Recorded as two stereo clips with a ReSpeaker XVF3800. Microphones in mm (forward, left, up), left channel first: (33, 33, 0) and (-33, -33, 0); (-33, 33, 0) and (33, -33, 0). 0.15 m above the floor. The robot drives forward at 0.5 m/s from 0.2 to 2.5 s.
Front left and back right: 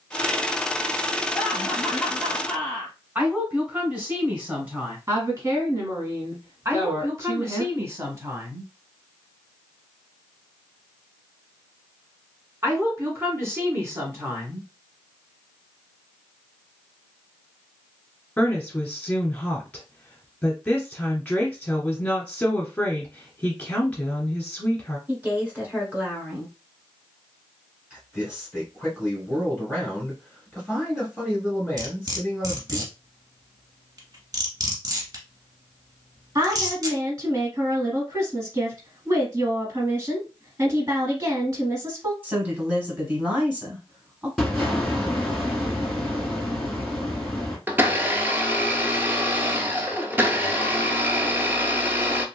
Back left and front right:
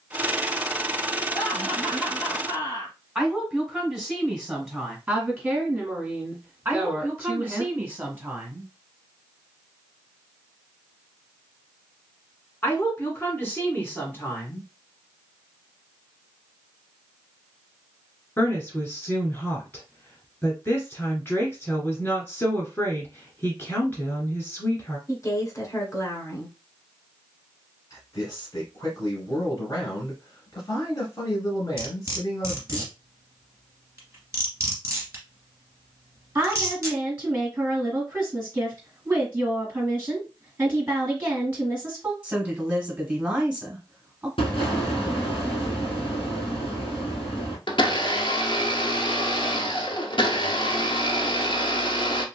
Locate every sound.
1.3 s laughter: 105° left, 2.0 m; by 2.9 s 130° left, 2 m
3.1 s a woman speaking: 115° right, 1.6 m
5.1 s a woman speaking: 105° right, 1.8 m
6.7 s a woman speaking: 100° right, 1.3 m
12.6 s a woman speaking: 175° right, 1.8 m
18.4 s a woman speaking: 105° left, 1.5 m
25.1 s a woman speaking: 165° left, 1.6 m
27.9 s a man speaking: 150° left, 1.7 m
31.8 s cutlery clinking: 100° right, 1.4 m
36.4 s a woman speaking: 105° right, 1.7 m
42.2 s a woman speaking: 95° right, 1.6 m
44.4 s an explosion: 140° left, 1.8 m
47.7 s a blender: 160° left, 0.7 m